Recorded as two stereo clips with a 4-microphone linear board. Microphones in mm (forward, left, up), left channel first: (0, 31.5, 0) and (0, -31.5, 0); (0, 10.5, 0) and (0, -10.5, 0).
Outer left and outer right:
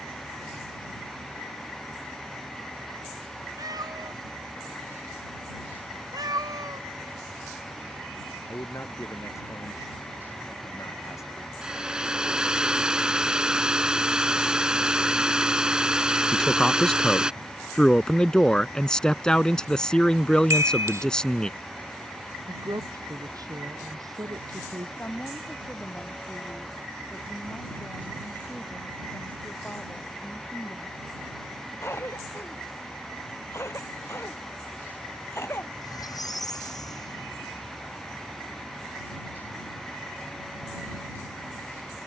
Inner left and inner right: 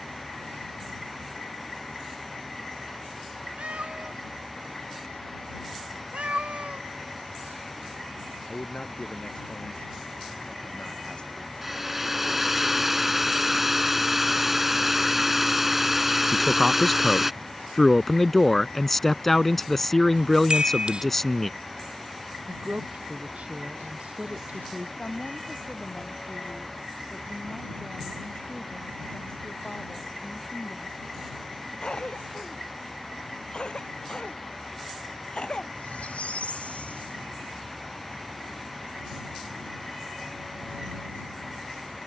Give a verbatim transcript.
I would not give a next phone. I did not have to. He took off his coat, threw open the door, and stepped out into the searing brilliance of the distant moon. He groped for the chair and put it to say, "Someone has given them to you, that we might go and see them to come to your Father in the kingdom."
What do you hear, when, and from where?
3.6 s a cat meowing: 75° right (ahead or behind)
8.5 s a man speaking: 50° left (ahead or behind)
11.6 s a hair dryer: 15° right (ahead or behind)
16.3 s a man speaking: 10° left (ahead or behind)
20.5 s a chime: 55° right (ahead or behind)
22.5 s a woman speaking: 70° right (ahead or behind)
25.0 s a woman speaking: 30° left (ahead or behind)
31.8 s a cough: 40° left (ahead or behind)
35.8 s a squeak: 80° left